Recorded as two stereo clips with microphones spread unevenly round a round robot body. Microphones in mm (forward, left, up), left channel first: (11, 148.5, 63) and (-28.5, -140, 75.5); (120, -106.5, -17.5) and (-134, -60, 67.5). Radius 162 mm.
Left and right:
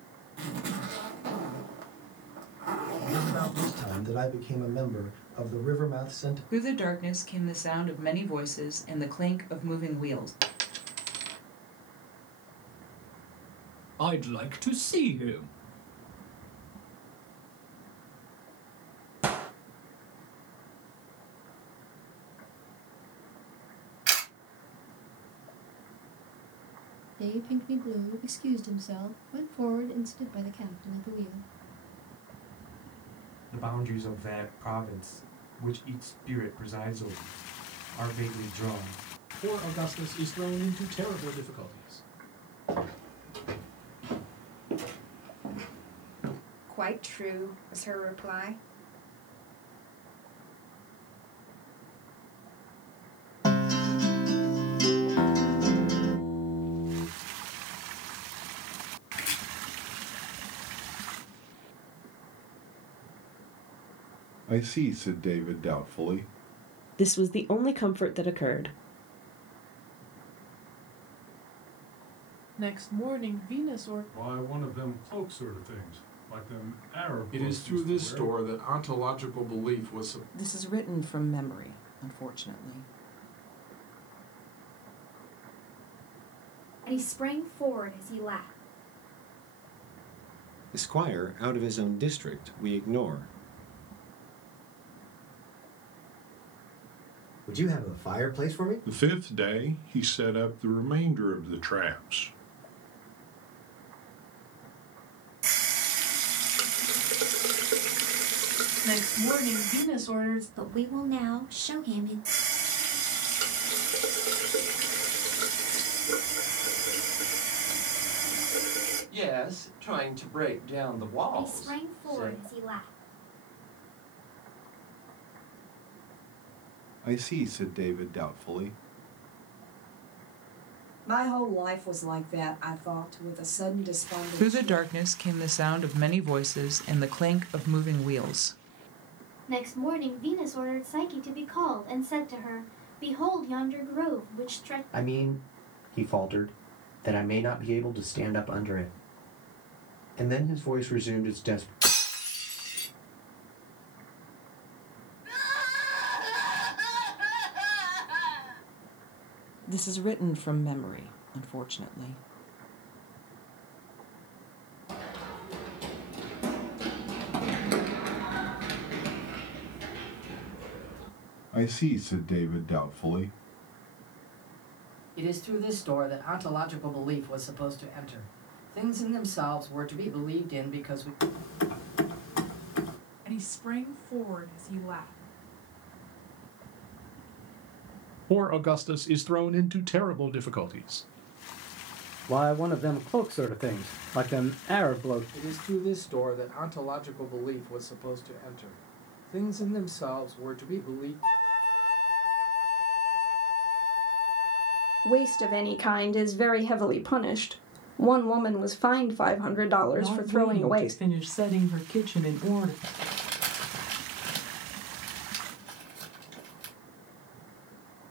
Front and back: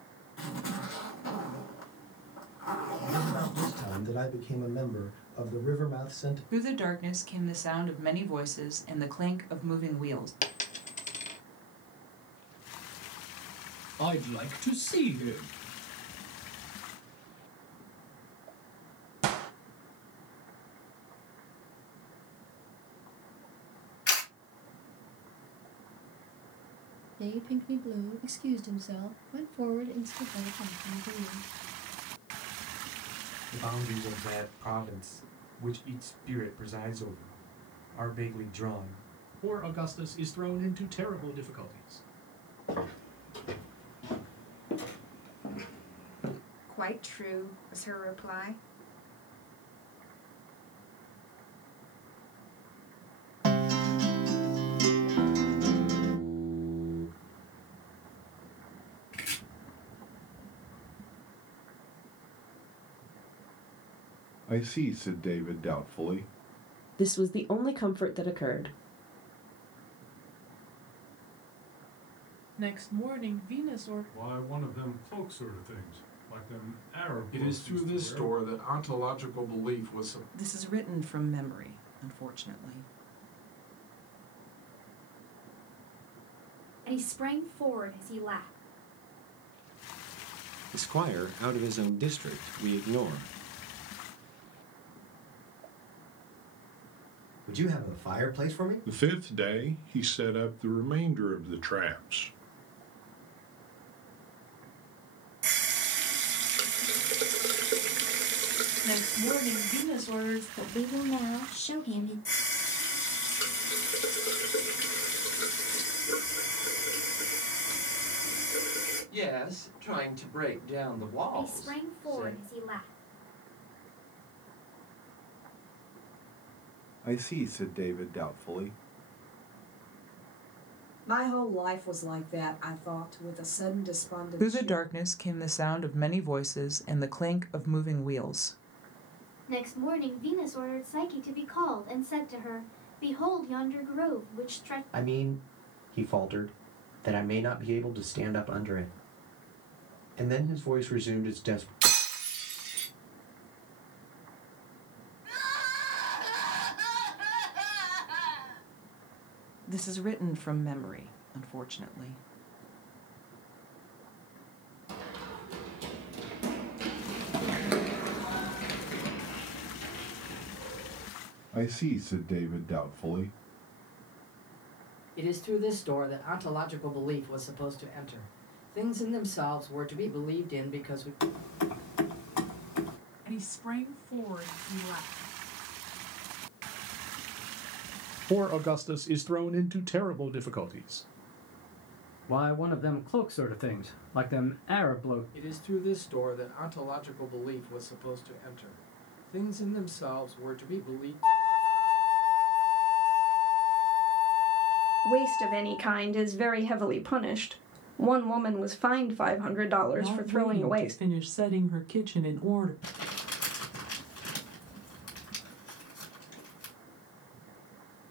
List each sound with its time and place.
0.4 s a zipper: 45° right, 1.8 m
3.1 s a man speaking: 50° right, 3 m
6.5 s a woman speaking: 140° left, 1.3 m
10.4 s a dropped coin: 80° right, 0.7 m
14.0 s a man speaking: 50° right, 1.6 m
19.2 s a gunshot: 175° left, 0.8 m
24.1 s a camera shutter: 45° right, 2.5 m
27.2 s a woman speaking: 135° right, 1.4 m
33.5 s a man speaking: 165° left, 2.5 m
39.4 s a man speaking: 160° left, 2.5 m
42.7 s footsteps: 55° right, 3 m; by 46.4 s 95° right, 1.0 m
46.7 s a woman speaking: 35° right, 1.2 m
53.4 s a guitar: 160° left, 1.9 m
55.2 s a guitar: 105° left, 0.7 m
59.1 s chopping: 60° left, 0.8 m
64.5 s a man speaking: 50° right, 0.8 m
67.0 s a woman speaking: 30° left, 0.6 m
72.6 s a woman speaking: 155° right, 0.8 m
74.1 s a man speaking: 55° right, 3 m
77.3 s a man speaking: 25° right, 2.5 m
80.3 s a woman speaking: 135° left, 0.7 m
86.9 s a woman speaking: 160° left, 2 m
90.7 s a man speaking: 150° right, 0.8 m
97.5 s a man speaking: 160° left, 2.5 m
98.9 s a man speaking: 140° right, 1.0 m
105.4 s a running tap: 140° right, 0.8 m
108.8 s a woman speaking: 55° right, 3 m
110.6 s a woman speaking: 65° right, 1.6 m
112.2 s a running tap: 55° right, 2 m
119.1 s a woman speaking: 55° right, 2.5 m
121.3 s a woman speaking: 65° right, 3 m
127.0 s a man speaking: 85° right, 0.9 m
131.1 s a woman speaking: 45° right, 2.5 m
134.4 s a woman speaking: 70° right, 0.6 m
139.5 s a woman speaking: 30° right, 2.5 m
144.9 s a man speaking: 145° left, 2 m
151.8 s breaking glass: 160° left, 1.9 m
155.2 s crying: 170° right, 2 m
159.7 s a woman speaking: 35° left, 0.5 m
164.9 s running footsteps: 170° left, 2.5 m; by 171.1 s 35° right, 2.5 m
171.5 s a man speaking: 80° left, 0.8 m
175.2 s a man speaking: 55° right, 2.5 m
181.2 s keys jangling: 30° left, 0.5 m
183.2 s a woman speaking: 45° right, 1.6 m
188.3 s a man speaking: 100° right, 0.6 m
192.3 s a man speaking: 5° right, 0.5 m
195.3 s a man speaking: 5° left, 0.9 m
201.2 s a flute: 15° left, 0.5 m
205.1 s a woman speaking: 35° left, 0.8 m
209.9 s a woman speaking: 170° left, 1.1 m
212.8 s crumpling: 40° right, 3 m